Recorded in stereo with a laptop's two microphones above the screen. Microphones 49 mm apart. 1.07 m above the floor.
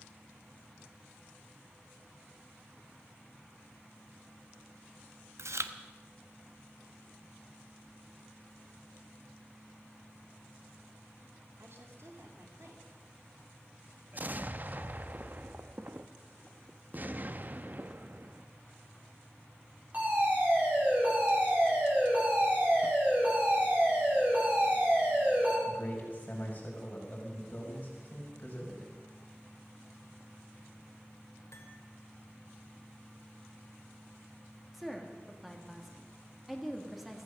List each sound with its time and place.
5.4 s chewing: 75° right (ahead or behind), 0.8 m
11.6 s a woman speaking: 60° right (ahead or behind), 2.5 m
14.1 s an explosion: 40° right (ahead or behind), 0.5 m
19.9 s a fire alarm: 30° right (ahead or behind), 4.5 m
25.7 s a man speaking: 35° left (ahead or behind), 5.5 m
31.5 s cutlery clinking: 70° left (ahead or behind), 2 m
34.7 s a woman speaking: centre (ahead or behind), 1.6 m